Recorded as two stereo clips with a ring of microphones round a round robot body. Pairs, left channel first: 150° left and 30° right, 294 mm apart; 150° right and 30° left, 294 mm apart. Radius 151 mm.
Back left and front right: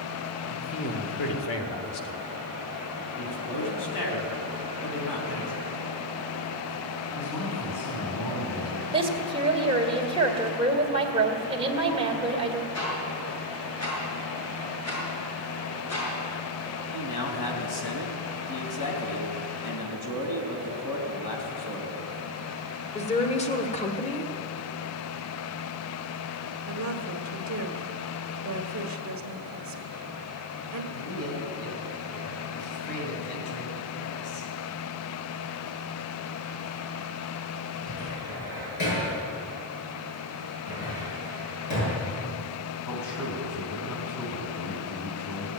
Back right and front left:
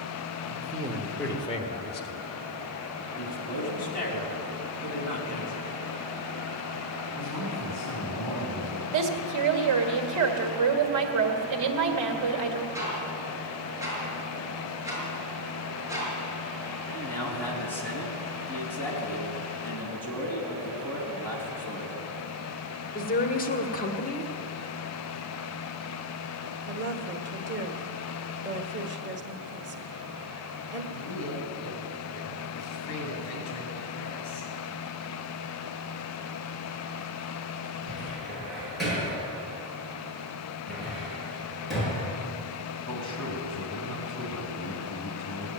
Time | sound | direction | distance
0.5 | a man speaking | 80° left | 1.7 m
3.2 | a man speaking | 150° left | 4 m
7.2 | a man speaking | 155° left | 4 m
8.9 | a woman speaking | 40° left | 1.9 m
12.8 | ticking | 110° left | 6.5 m
16.9 | a man speaking | 125° left | 3.5 m
22.9 | a woman speaking | 170° right | 1.4 m
26.7 | a woman speaking | 10° right | 1.3 m
30.9 | a man speaking | 175° left | 7 m
37.9 | a cupboard door | 120° left | 7 m
42.9 | a man speaking | 140° left | 3.5 m